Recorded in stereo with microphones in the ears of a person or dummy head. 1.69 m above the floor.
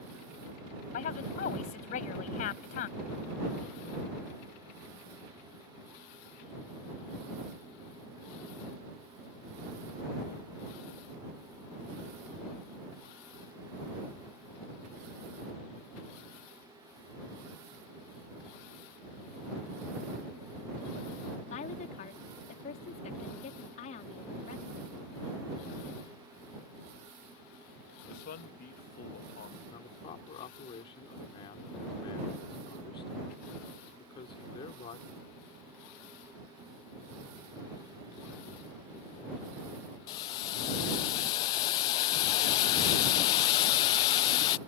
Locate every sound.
0.9 s a woman speaking: 45° left (ahead or behind)
21.4 s a woman speaking: 40° left (ahead or behind)
28.1 s a man speaking: 60° left (ahead or behind)
29.7 s a man speaking: 30° left (ahead or behind)
40.1 s boiling: 40° left (ahead or behind)